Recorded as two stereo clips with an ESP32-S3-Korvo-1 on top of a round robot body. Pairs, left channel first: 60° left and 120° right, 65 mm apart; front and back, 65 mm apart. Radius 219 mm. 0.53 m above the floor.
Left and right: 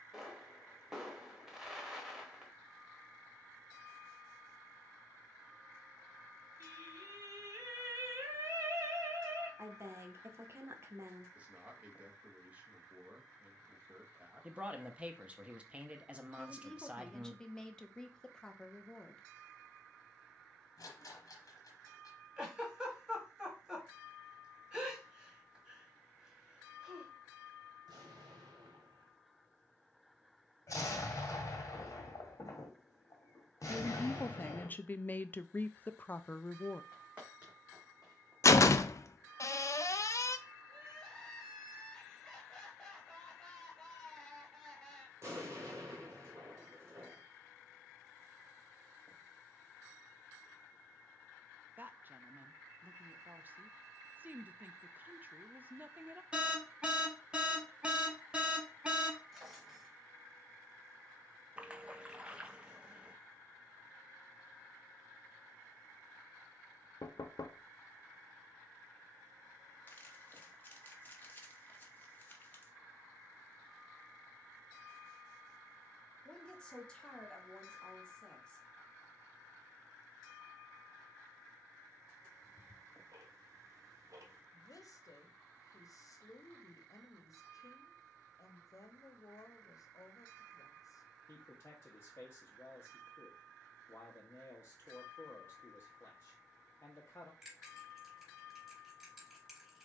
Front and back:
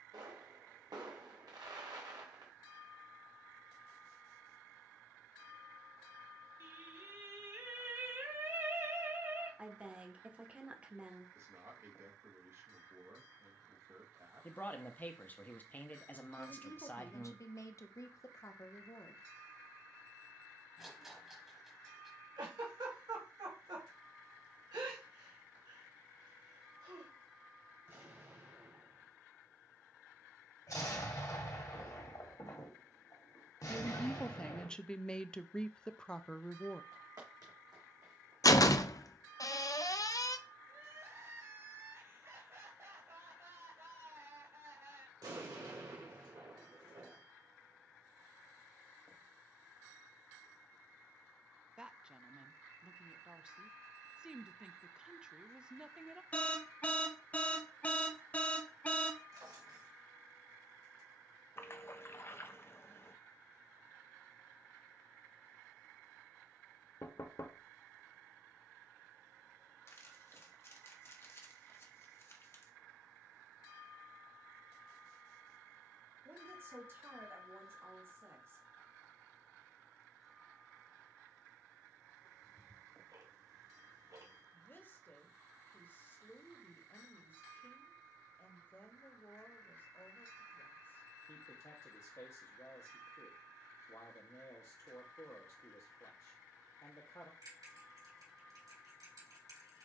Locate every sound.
0.1 s a pop: 155° left, 0.9 m
6.6 s singing: 140° right, 1.8 m
9.6 s a woman speaking: 120° right, 1.5 m
11.3 s a man speaking: straight behind, 1.5 m
14.4 s a man speaking: 55° right, 1.1 m
16.4 s a woman speaking: 20° right, 0.9 m
20.8 s a rattle: 95° left, 1.0 m
22.4 s a giggle: 160° left, 1.1 m
27.8 s an explosion: 125° right, 1.2 m
30.7 s an explosion: 25° left, 1.7 m
33.7 s a woman speaking: 60° left, 0.6 m
36.9 s footsteps: 170° left, 1.9 m; by 38.3 s 155° left, 1.3 m
38.4 s a door slam: 25° left, 0.6 m
40.7 s crying: 140° left, 1.8 m
45.2 s an explosion: 170° right, 2.5 m
51.8 s a woman speaking: 120° right, 0.7 m
56.3 s an alarm: 55° right, 1.3 m
59.3 s a drawer: 155° left, 2.5 m
61.6 s a splash: 50° right, 0.7 m
67.0 s knocking: 45° left, 0.6 m
69.9 s crumpling: 15° left, 1.4 m
76.2 s a woman speaking: 135° left, 1.7 m
82.2 s ticking: 155° right, 1.6 m
84.5 s a woman speaking: 50° left, 1.3 m
91.3 s a man speaking: 20° left, 1.3 m
97.4 s a bell: 155° left, 3 m